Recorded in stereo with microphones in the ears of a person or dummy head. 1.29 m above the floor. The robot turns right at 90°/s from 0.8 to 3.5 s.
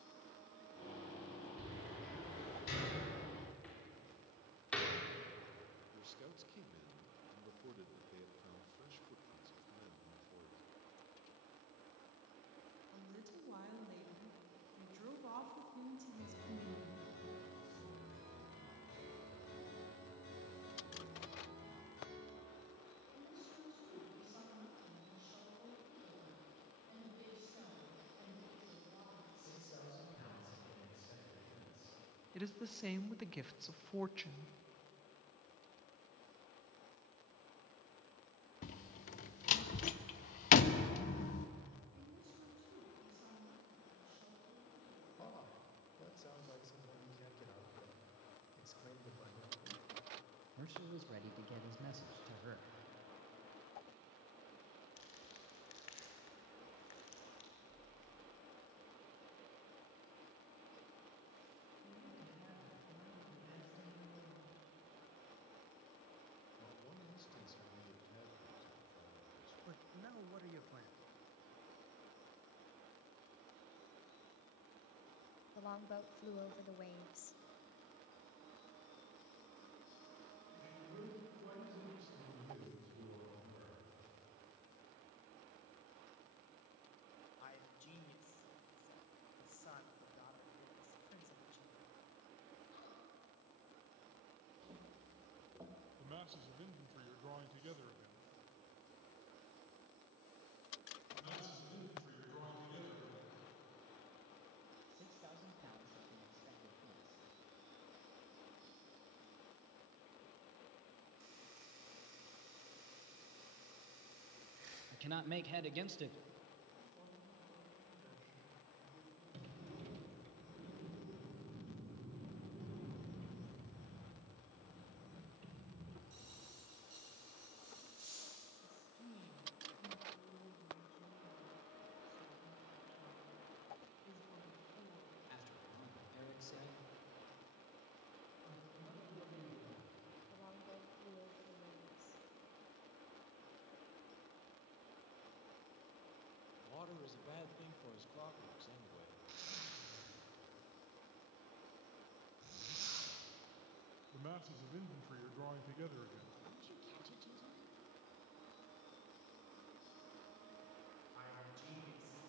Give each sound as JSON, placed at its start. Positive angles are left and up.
{"t": 1.6, "sound": "a cupboard door", "side_deg": -40, "distance_m": 8.0}
{"t": 3.6, "sound": "a door slam", "side_deg": 5, "distance_m": 3.0}
{"t": 5.9, "sound": "a man speaking", "side_deg": -55, "distance_m": 1.0}
{"t": 12.9, "sound": "a woman speaking", "side_deg": -70, "distance_m": 2.0}
{"t": 16.2, "sound": "a piano", "side_deg": 60, "distance_m": 8.0}
{"t": 23.1, "sound": "a woman speaking", "side_deg": -20, "distance_m": 5.5}
{"t": 29.3, "sound": "a man speaking", "side_deg": 55, "distance_m": 4.0}
{"t": 32.3, "sound": "a woman speaking", "side_deg": 0, "distance_m": 0.5}
{"t": 38.6, "sound": "a door slam", "side_deg": 45, "distance_m": 0.7}
{"t": 41.9, "sound": "a woman speaking", "side_deg": -55, "distance_m": 2.5}
{"t": 45.2, "sound": "a man speaking", "side_deg": 25, "distance_m": 2.0}
{"t": 50.6, "sound": "a man speaking", "side_deg": -70, "distance_m": 0.8}
{"t": 55.0, "sound": "crumpling", "side_deg": 35, "distance_m": 1.3}
{"t": 61.8, "sound": "a woman speaking", "side_deg": -15, "distance_m": 7.5}
{"t": 66.6, "sound": "a man speaking", "side_deg": 25, "distance_m": 1.8}
{"t": 69.7, "sound": "a man speaking", "side_deg": -65, "distance_m": 0.6}
{"t": 75.5, "sound": "a woman speaking", "side_deg": 55, "distance_m": 0.5}
{"t": 80.5, "sound": "a man speaking", "side_deg": -80, "distance_m": 4.5}
{"t": 87.4, "sound": "a man speaking", "side_deg": 40, "distance_m": 1.1}
{"t": 92.7, "sound": "a woman speaking", "side_deg": 55, "distance_m": 4.0}
{"t": 94.6, "sound": "footsteps", "side_deg": -35, "distance_m": 2.5}
{"t": 96.0, "sound": "a man speaking", "side_deg": -35, "distance_m": 0.6}
{"t": 101.1, "sound": "a man speaking", "side_deg": 90, "distance_m": 9.0}
{"t": 104.9, "sound": "a man speaking", "side_deg": -20, "distance_m": 1.3}
{"t": 111.2, "sound": "a buzzer", "side_deg": -75, "distance_m": 4.5}
{"t": 114.9, "sound": "a man speaking", "side_deg": -50, "distance_m": 0.6}
{"t": 116.7, "sound": "a man speaking", "side_deg": -15, "distance_m": 6.5}
{"t": 119.3, "sound": "a sliding door", "side_deg": -35, "distance_m": 1.6}
{"t": 126.1, "sound": "a dropped coin", "side_deg": -45, "distance_m": 9.5}
{"t": 128.6, "sound": "a woman speaking", "side_deg": 35, "distance_m": 1.5}
{"t": 135.3, "sound": "a man speaking", "side_deg": 75, "distance_m": 2.0}
{"t": 138.4, "sound": "a man speaking", "side_deg": 5, "distance_m": 6.5}
{"t": 140.3, "sound": "a woman speaking", "side_deg": 15, "distance_m": 1.5}
{"t": 146.7, "sound": "a man speaking", "side_deg": 30, "distance_m": 1.1}
{"t": 149.3, "sound": "a zipper", "side_deg": -65, "distance_m": 3.0}
{"t": 154.1, "sound": "a man speaking", "side_deg": -55, "distance_m": 0.7}
{"t": 156.5, "sound": "a woman speaking", "side_deg": -50, "distance_m": 1.9}
{"t": 161.1, "sound": "a man speaking", "side_deg": -65, "distance_m": 4.0}